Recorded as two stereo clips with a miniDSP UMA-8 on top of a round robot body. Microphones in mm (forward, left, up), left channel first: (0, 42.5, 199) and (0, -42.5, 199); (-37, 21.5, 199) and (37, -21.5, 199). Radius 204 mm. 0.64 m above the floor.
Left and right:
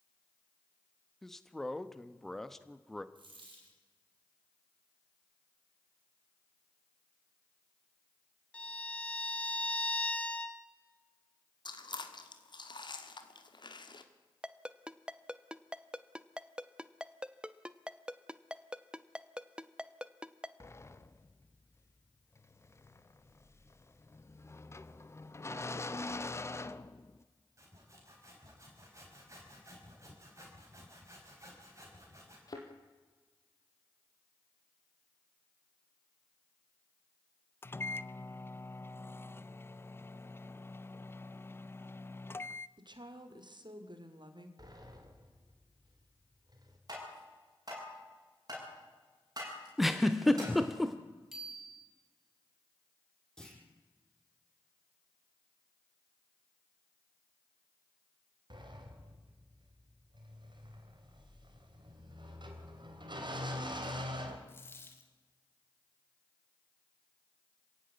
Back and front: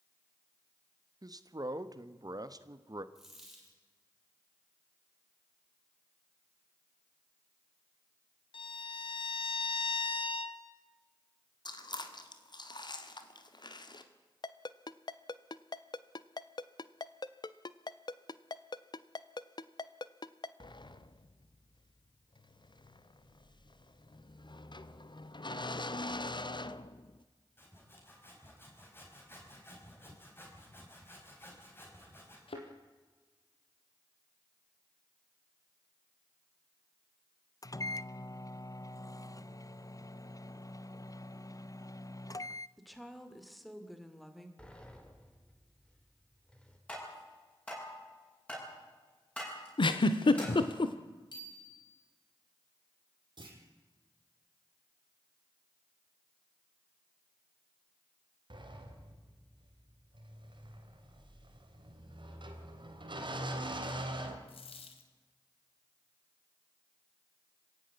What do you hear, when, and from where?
1.2 s a man speaking: 5° left, 1.4 m
3.1 s a dropped coin: 120° right, 6.5 m
8.5 s a violin: 165° left, 1.8 m
11.7 s chewing: 115° left, 1.9 m
14.4 s a ringtone: 170° right, 0.6 m
20.6 s a sliding door: 140° left, 1.1 m
27.6 s sawing: 145° right, 5.5 m
32.5 s a thud: 140° left, 2.5 m
37.6 s a microwave: 135° left, 0.9 m
42.8 s a woman speaking: 120° right, 2 m
44.6 s a sliding door: 130° right, 2.5 m
46.9 s tapping: 135° right, 8 m
49.8 s a giggle: straight behind, 0.8 m
51.3 s a bicycle bell: 175° right, 5 m
53.4 s a clunk: 5° left, 5.5 m
58.5 s a sliding door: 60° right, 3 m
64.5 s a dropped coin: 155° left, 0.9 m